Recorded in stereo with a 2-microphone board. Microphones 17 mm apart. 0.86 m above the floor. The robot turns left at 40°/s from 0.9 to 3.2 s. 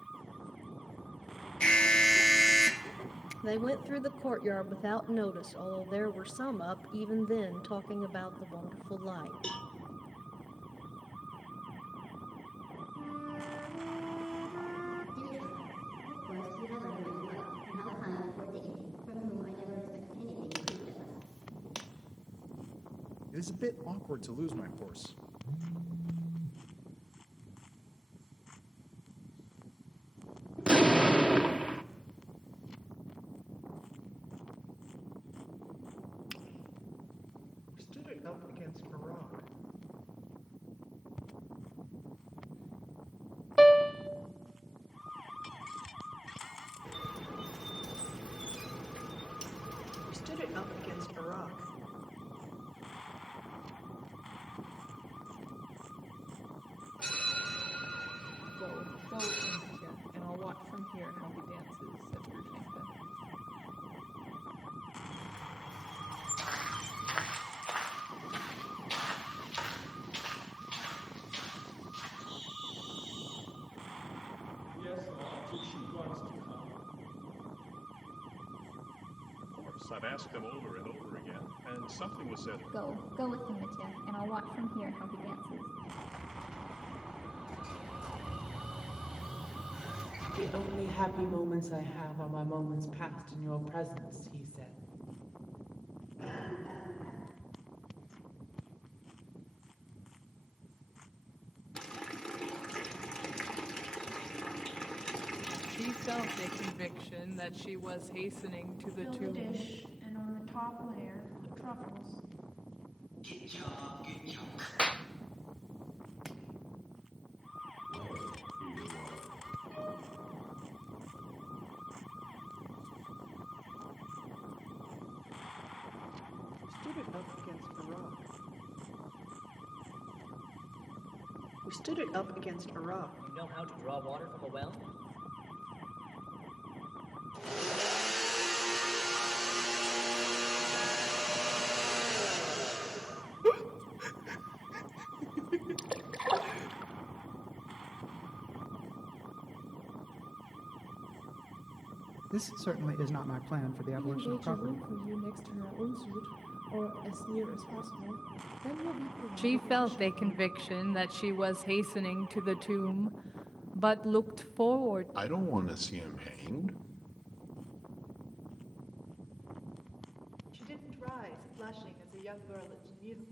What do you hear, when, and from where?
1.6 s an alarm: 70° left, 0.7 m; by 3.3 s 5° left, 0.7 m
3.4 s a woman speaking: 25° left (ahead or behind), 0.7 m
9.4 s a cowbell: 65° left (ahead or behind), 0.7 m
13.0 s a flute: 10° right (ahead or behind), 1.1 m
15.2 s a woman speaking: 30° left (ahead or behind), 9.5 m
20.5 s a crack: 55° right (ahead or behind), 1.0 m
23.3 s a man speaking: 20° left (ahead or behind), 0.8 m
25.4 s a phone buzzing: 15° left (ahead or behind), 1.8 m
30.6 s an explosion: 65° right (ahead or behind), 0.7 m
36.3 s a finger snap: 20° right (ahead or behind), 1.2 m
37.7 s a woman speaking: 65° left (ahead or behind), 4 m
43.6 s a piano: centre (ahead or behind), 0.5 m
46.9 s a squeak: 50° right (ahead or behind), 1.4 m
50.1 s a woman speaking: 45° left (ahead or behind), 3 m
57.0 s a bell: 75° left (ahead or behind), 1.9 m
58.6 s a woman speaking: 30° left (ahead or behind), 1.3 m
65.0 s a squeak: 60° left (ahead or behind), 2.5 m
66.4 s footsteps: 55° left (ahead or behind), 1.9 m; by 72.1 s 50° left (ahead or behind), 7.5 m
72.2 s a bird: 40° left (ahead or behind), 5.5 m
74.7 s a woman speaking: 35° left (ahead or behind), 9 m
79.5 s a man speaking: 45° left (ahead or behind), 1.5 m
82.7 s a woman speaking: 30° left (ahead or behind), 1.7 m
85.8 s an explosion: 40° right (ahead or behind), 1.2 m
90.4 s a woman speaking: 75° left (ahead or behind), 3.5 m
96.2 s a cough: 75° left (ahead or behind), 7 m
101.8 s a running tap: 50° left (ahead or behind), 1.6 m
105.7 s a woman speaking: 10° left (ahead or behind), 0.9 m
109.0 s a woman speaking: 55° left (ahead or behind), 7 m
113.2 s singing: 85° left, 8 m
114.8 s a clap: 75° left (ahead or behind), 0.5 m
116.2 s chopping: 5° right (ahead or behind), 1.4 m
117.9 s a man speaking: 85° left, 5.5 m
119.7 s a piano: 70° left (ahead or behind), 9 m
126.6 s a woman speaking: 35° left (ahead or behind), 1.2 m
131.7 s a woman speaking: 40° left (ahead or behind), 2 m
133.2 s a man speaking: 30° right (ahead or behind), 3 m
137.3 s a blender: 20° left (ahead or behind), 6.5 m
143.4 s a giggle: 40° right (ahead or behind), 0.8 m
145.8 s a splash: 70° right (ahead or behind), 1.2 m
152.3 s a man speaking: 20° right (ahead or behind), 0.7 m
154.0 s a woman speaking: 15° right (ahead or behind), 1.3 m
159.4 s a woman speaking: 20° right (ahead or behind), 0.5 m
165.2 s a man speaking: 25° left (ahead or behind), 1.2 m
170.5 s a woman speaking: 60° left (ahead or behind), 3.5 m